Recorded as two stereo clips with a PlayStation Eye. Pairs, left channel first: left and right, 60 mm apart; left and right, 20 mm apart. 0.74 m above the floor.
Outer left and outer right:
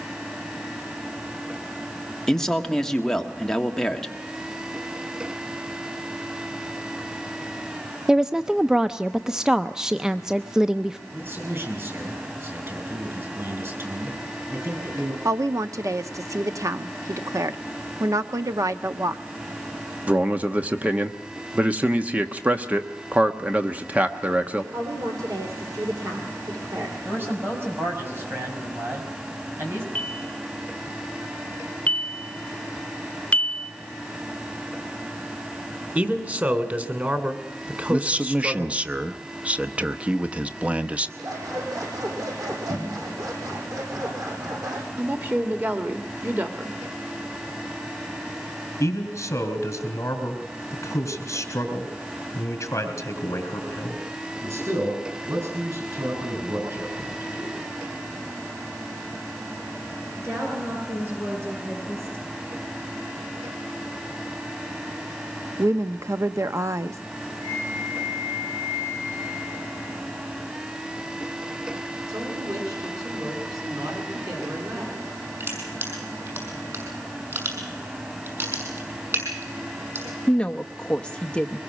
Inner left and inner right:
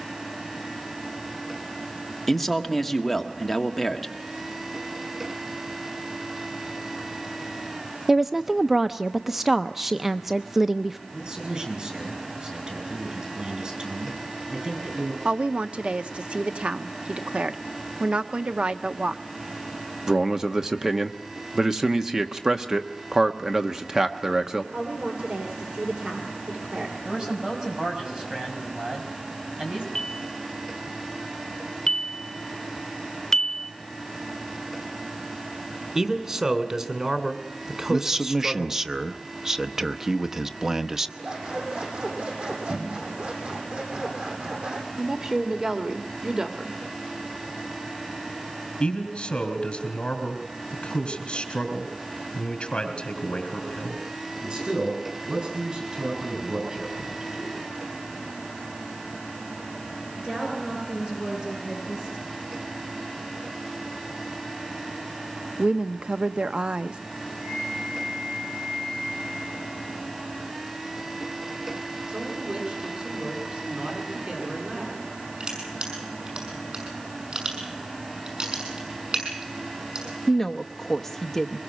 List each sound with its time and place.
2.3 s a man speaking: 5° left (ahead or behind), 1.5 m
8.1 s a woman speaking: 10° right (ahead or behind), 0.5 m
11.1 s a man speaking: 40° right (ahead or behind), 6.5 m
15.2 s a woman speaking: 60° right (ahead or behind), 0.9 m
20.1 s a man speaking: 25° right (ahead or behind), 1.0 m
24.7 s a woman speaking: 70° right (ahead or behind), 3 m
27.1 s a man speaking: 40° right (ahead or behind), 6 m
29.9 s a bell: 25° left (ahead or behind), 0.7 m
36.0 s a man speaking: 25° right (ahead or behind), 2 m
37.9 s a man speaking: 20° right (ahead or behind), 0.8 m
41.2 s scissors: 60° right (ahead or behind), 7.5 m
45.0 s a woman speaking: 35° right (ahead or behind), 1.9 m
48.8 s a man speaking: 50° left (ahead or behind), 4 m
54.4 s a man speaking: 45° right (ahead or behind), 9 m
60.1 s a woman speaking: 40° right (ahead or behind), 9 m
65.6 s a woman speaking: 50° right (ahead or behind), 0.7 m
67.4 s a flute: 70° right (ahead or behind), 8 m
72.1 s a woman speaking: 65° right (ahead or behind), 9 m
75.4 s crushing: 40° right (ahead or behind), 6 m
80.3 s a woman speaking: 15° left (ahead or behind), 0.6 m